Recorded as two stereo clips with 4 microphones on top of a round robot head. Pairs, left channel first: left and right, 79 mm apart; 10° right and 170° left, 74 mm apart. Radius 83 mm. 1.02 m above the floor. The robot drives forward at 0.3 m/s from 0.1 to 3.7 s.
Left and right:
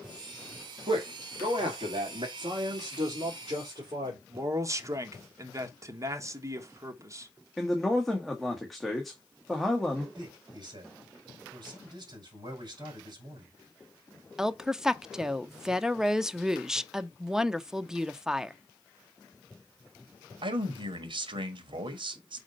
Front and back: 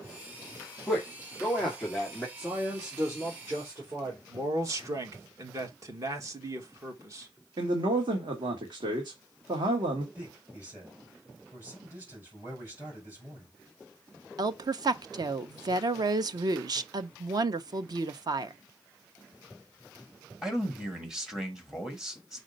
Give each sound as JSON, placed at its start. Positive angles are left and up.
{"t": 0.9, "sound": "a man speaking", "azimuth_deg": -95, "distance_m": 2.0}
{"t": 2.4, "sound": "a man speaking", "azimuth_deg": -125, "distance_m": 2.5}
{"t": 4.3, "sound": "a man speaking", "azimuth_deg": -140, "distance_m": 1.3}
{"t": 7.6, "sound": "a man speaking", "azimuth_deg": 175, "distance_m": 1.7}
{"t": 10.2, "sound": "a man speaking", "azimuth_deg": -120, "distance_m": 4.5}
{"t": 14.4, "sound": "a woman speaking", "azimuth_deg": -175, "distance_m": 0.7}
{"t": 20.4, "sound": "a man speaking", "azimuth_deg": -105, "distance_m": 1.6}